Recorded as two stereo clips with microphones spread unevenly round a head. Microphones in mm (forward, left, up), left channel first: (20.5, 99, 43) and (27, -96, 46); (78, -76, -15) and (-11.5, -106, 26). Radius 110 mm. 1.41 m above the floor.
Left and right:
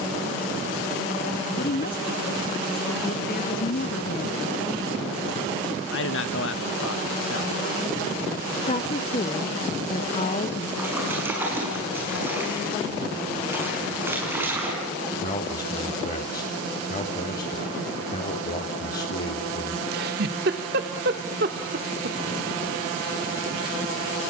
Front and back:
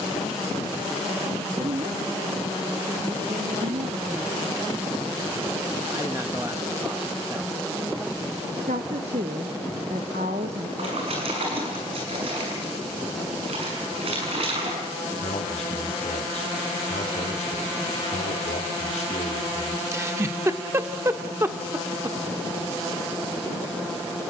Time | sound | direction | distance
1.6 | a woman speaking | 140° left | 0.8 m
5.9 | a man speaking | 125° left | 1.4 m
8.6 | a woman speaking | 150° left | 1.1 m
10.8 | a splash | 170° right | 6.5 m
15.2 | a man speaking | 50° left | 3.5 m
19.9 | a giggle | 130° right | 1.5 m